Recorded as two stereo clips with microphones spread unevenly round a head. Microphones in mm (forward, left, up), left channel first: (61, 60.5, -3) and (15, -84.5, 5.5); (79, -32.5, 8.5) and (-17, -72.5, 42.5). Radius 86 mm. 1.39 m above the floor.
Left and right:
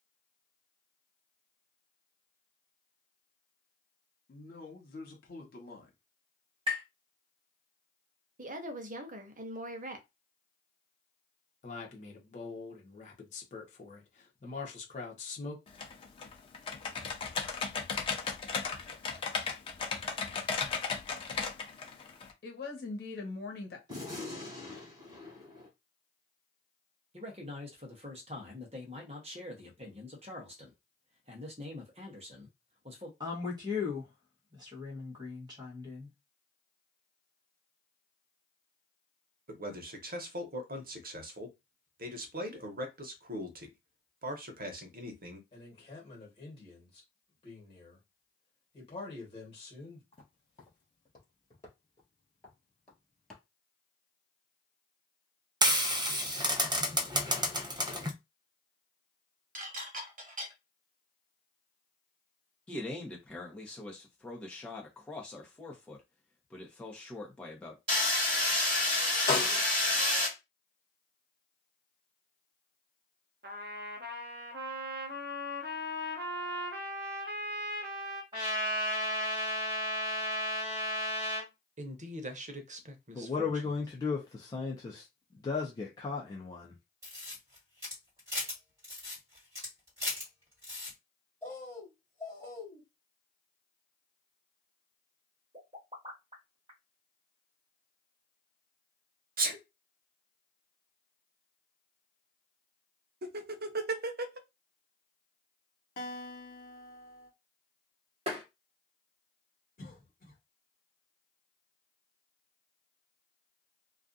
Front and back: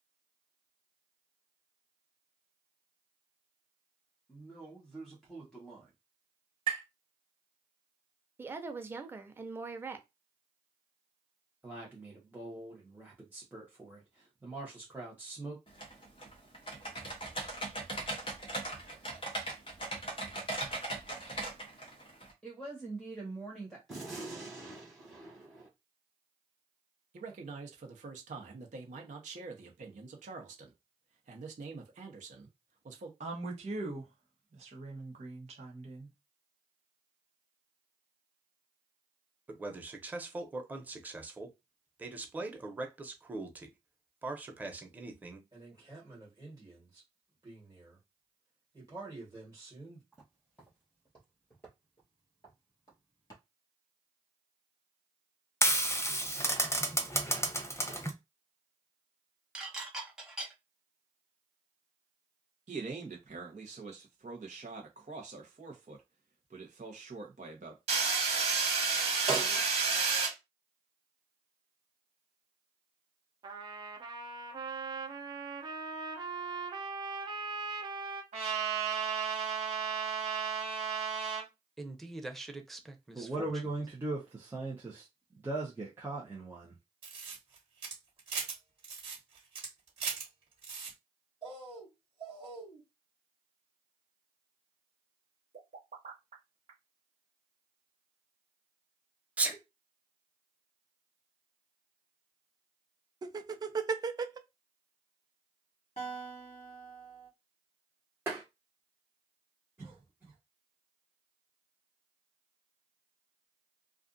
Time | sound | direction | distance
4.3 | a man speaking | 105° left | 1.1 m
6.7 | tapping | 165° right | 1.1 m
8.4 | a woman speaking | 80° right | 0.7 m
11.6 | a man speaking | 125° left | 0.9 m
15.7 | typing on a keyboard | 65° left | 0.6 m
22.4 | a woman speaking | 110° left | 1.0 m
23.9 | a gunshot | 105° right | 1.4 m
27.1 | a man speaking | 165° right | 0.8 m
33.2 | a woman speaking | 175° right | 1.0 m
39.5 | a man speaking | 85° right | 0.8 m
45.5 | a man speaking | 135° left | 1.4 m
50.1 | footsteps | 130° left | 2 m
55.6 | frying | 50° right | 0.6 m
59.5 | dishes clattering | 80° right | 0.9 m
62.7 | a man speaking | 155° left | 0.7 m
67.9 | hammering | 165° right | 1.6 m
69.3 | a snare drum | 140° left | 1.3 m
73.4 | a trumpet | 125° right | 0.7 m
78.3 | a trumpet | 170° right | 1.7 m
81.8 | a man speaking | 70° right | 0.6 m
83.2 | a man speaking | 140° left | 0.5 m
87.0 | a camera shutter | 175° right | 1.8 m
91.4 | a bird | 150° left | 1.5 m
95.5 | a pop | 170° right | 0.9 m
99.4 | a sneeze | 80° right | 0.8 m
103.2 | laughter | 100° right | 0.6 m
106.0 | a guitar | 85° left | 1.1 m
108.3 | tapping | 125° right | 0.9 m
109.8 | a cough | 120° left | 1.5 m